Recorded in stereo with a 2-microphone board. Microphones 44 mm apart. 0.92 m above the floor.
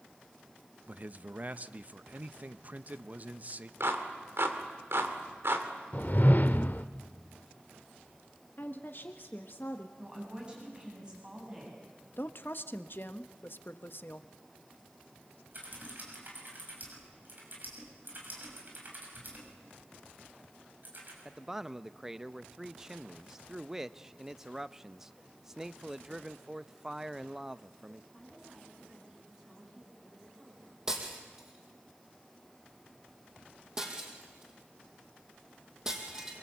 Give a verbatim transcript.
but his veracity for anything printed was insatiable. And that Shakespeare saw the... Oh, I'm going to depend this all day. Don't trust him, Jim, whispered Lucille. At the bottom of the crater were three chimneys, through which, in its eruptions, Snakeful had driven forth fire and lava from it.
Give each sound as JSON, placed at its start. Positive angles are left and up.
{"t": 0.9, "sound": "a man speaking", "side_deg": -35, "distance_m": 0.8}
{"t": 3.8, "sound": "a clap", "side_deg": -65, "distance_m": 2.0}
{"t": 5.9, "sound": "a whoosh", "side_deg": 45, "distance_m": 0.7}
{"t": 8.6, "sound": "a woman speaking", "side_deg": 55, "distance_m": 1.3}
{"t": 10.0, "sound": "a woman speaking", "side_deg": -20, "distance_m": 8.5}
{"t": 12.2, "sound": "a woman speaking", "side_deg": 60, "distance_m": 1.1}
{"t": 15.5, "sound": "typing on a keyboard", "side_deg": -45, "distance_m": 6.5}
{"t": 21.2, "sound": "a man speaking", "side_deg": -10, "distance_m": 0.6}
{"t": 28.1, "sound": "a woman speaking", "side_deg": -15, "distance_m": 8.0}
{"t": 30.9, "sound": "breaking glass", "side_deg": -15, "distance_m": 4.5}